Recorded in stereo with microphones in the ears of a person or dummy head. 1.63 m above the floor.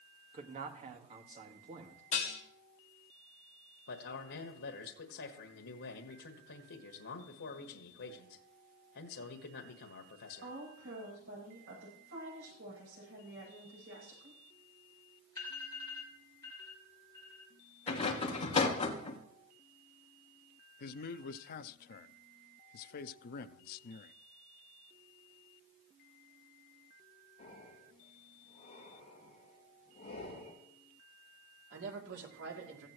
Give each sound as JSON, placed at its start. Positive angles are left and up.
{"t": 0.3, "sound": "a man speaking", "side_deg": -45, "distance_m": 2.0}
{"t": 2.1, "sound": "dishes clattering", "side_deg": 35, "distance_m": 2.5}
{"t": 3.9, "sound": "a man speaking", "side_deg": 70, "distance_m": 1.5}
{"t": 10.4, "sound": "a woman speaking", "side_deg": -70, "distance_m": 9.0}
{"t": 15.4, "sound": "an alarm", "side_deg": 20, "distance_m": 5.5}
{"t": 17.9, "sound": "a rattle", "side_deg": 30, "distance_m": 1.9}
{"t": 20.8, "sound": "a man speaking", "side_deg": 55, "distance_m": 0.7}
{"t": 27.4, "sound": "breathing", "side_deg": 35, "distance_m": 8.0}
{"t": 31.7, "sound": "a man speaking", "side_deg": -80, "distance_m": 3.0}